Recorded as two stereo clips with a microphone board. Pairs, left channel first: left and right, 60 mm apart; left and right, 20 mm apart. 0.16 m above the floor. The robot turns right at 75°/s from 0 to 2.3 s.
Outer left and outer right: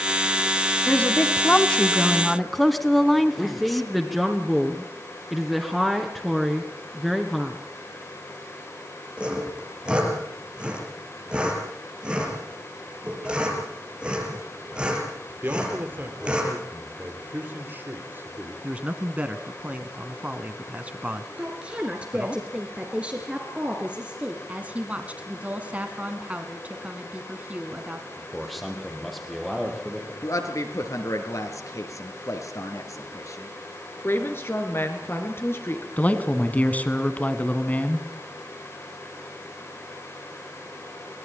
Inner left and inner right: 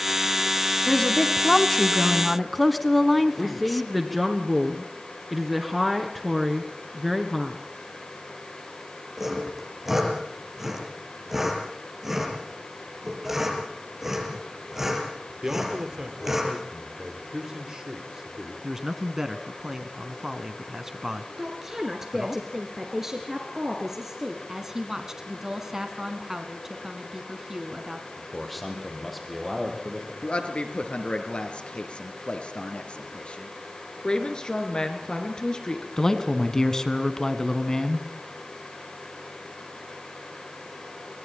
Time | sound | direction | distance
0.9 | a woman speaking | 25° left (ahead or behind) | 1.2 m
3.4 | a woman speaking | centre (ahead or behind) | 1.6 m
9.2 | sawing | 15° right (ahead or behind) | 4.5 m
15.4 | a man speaking | 35° right (ahead or behind) | 2.5 m
18.6 | a man speaking | 25° right (ahead or behind) | 1.1 m
21.4 | a woman speaking | 20° right (ahead or behind) | 2 m
24.5 | a woman speaking | 25° right (ahead or behind) | 1.8 m
28.2 | a man speaking | centre (ahead or behind) | 5 m
30.2 | a man speaking | 65° left (ahead or behind) | 2.5 m
34.0 | a woman speaking | 40° left (ahead or behind) | 3 m
36.0 | a man speaking | 25° left (ahead or behind) | 1.3 m